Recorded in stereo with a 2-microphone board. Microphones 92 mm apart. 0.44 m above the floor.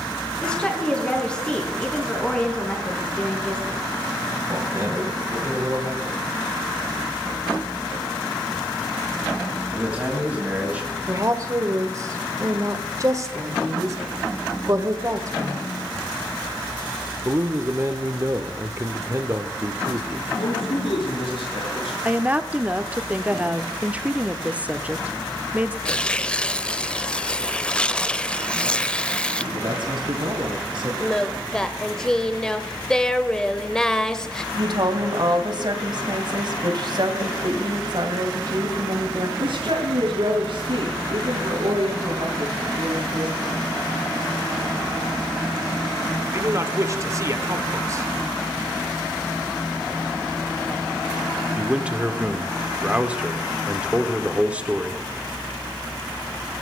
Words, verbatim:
This chutney is rather steep, even for Oriental methods of doing business. The Chinese marriage. Perhaps her roots were not just Chinese, for her background. Balloon is a man we know and can depend on to be truthful. I am apt enough to think I have, in treating of this subject, made... Luca and Gino, they're really nice. You told him all the circumstances which so completely exonerated you from any of them. This chutney is rather steep, even for Oriental methods. I do not wish to see a conference. He went to her room, roused her, and told her the whole story.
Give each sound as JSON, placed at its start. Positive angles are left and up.
{"t": 0.4, "sound": "a woman speaking", "side_deg": 10, "distance_m": 4.0}
{"t": 4.5, "sound": "a man speaking", "side_deg": -30, "distance_m": 3.0}
{"t": 9.7, "sound": "a man speaking", "side_deg": -15, "distance_m": 3.5}
{"t": 11.1, "sound": "a woman speaking", "side_deg": -35, "distance_m": 1.7}
{"t": 17.2, "sound": "a man speaking", "side_deg": -30, "distance_m": 1.0}
{"t": 20.4, "sound": "a man speaking", "side_deg": 75, "distance_m": 6.5}
{"t": 22.1, "sound": "a woman speaking", "side_deg": -15, "distance_m": 0.8}
{"t": 25.9, "sound": "tearing paper", "side_deg": 10, "distance_m": 0.5}
{"t": 29.5, "sound": "a man speaking", "side_deg": -60, "distance_m": 2.5}
{"t": 31.0, "sound": "singing", "side_deg": 10, "distance_m": 1.1}
{"t": 34.5, "sound": "a woman speaking", "side_deg": -55, "distance_m": 2.5}
{"t": 39.4, "sound": "a woman speaking", "side_deg": -75, "distance_m": 5.0}
{"t": 46.3, "sound": "a man speaking", "side_deg": -35, "distance_m": 1.6}
{"t": 51.6, "sound": "a man speaking", "side_deg": -15, "distance_m": 1.3}